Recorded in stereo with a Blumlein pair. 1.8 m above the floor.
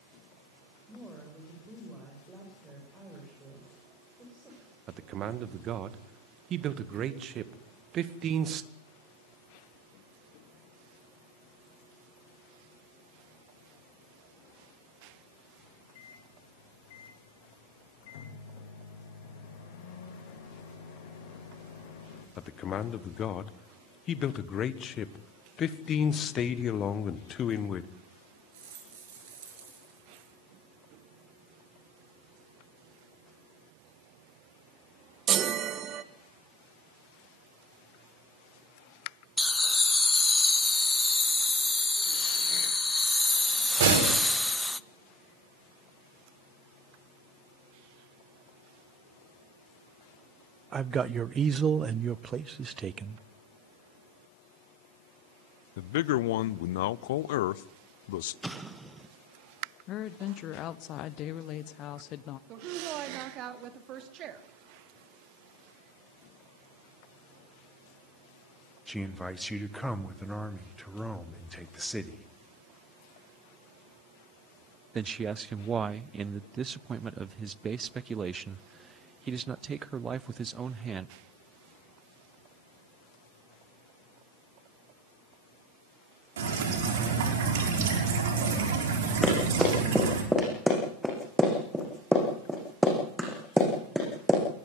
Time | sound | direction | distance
0.9 | a woman speaking | 10° right | 8 m
4.9 | a man speaking | 30° right | 2.0 m
15.6 | a microwave | 50° left | 2.5 m
22.4 | a man speaking | 30° left | 1.5 m
28.5 | a rattle | 60° right | 7 m
35.3 | a chime | 30° right | 2.5 m
39.4 | laughter | 15° left | 0.7 m
43.8 | a door slam | 60° right | 5 m
50.7 | a man speaking | 20° right | 0.9 m
55.8 | a man speaking | 55° left | 0.7 m
58.4 | an explosion | 10° right | 1.8 m
59.9 | a woman speaking | 35° left | 1.0 m
62.5 | a woman speaking | 35° right | 3 m
68.9 | a man speaking | straight ahead | 1.7 m
75.0 | a man speaking | 20° right | 0.7 m
86.4 | dripping | 65° right | 5.5 m
89.2 | running footsteps | straight ahead | 7 m